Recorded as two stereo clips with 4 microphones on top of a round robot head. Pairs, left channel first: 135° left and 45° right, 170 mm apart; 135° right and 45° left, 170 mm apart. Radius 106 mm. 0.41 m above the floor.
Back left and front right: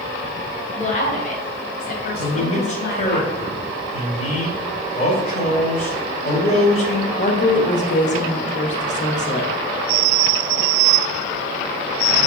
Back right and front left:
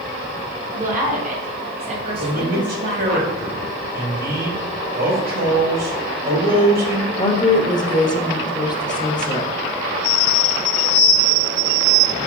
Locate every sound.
0.7 s a woman speaking: 85° left, 2.5 m; by 3.2 s 115° left, 3 m
2.2 s a man speaking: 85° left, 2.5 m
7.2 s a woman speaking: 165° left, 1.1 m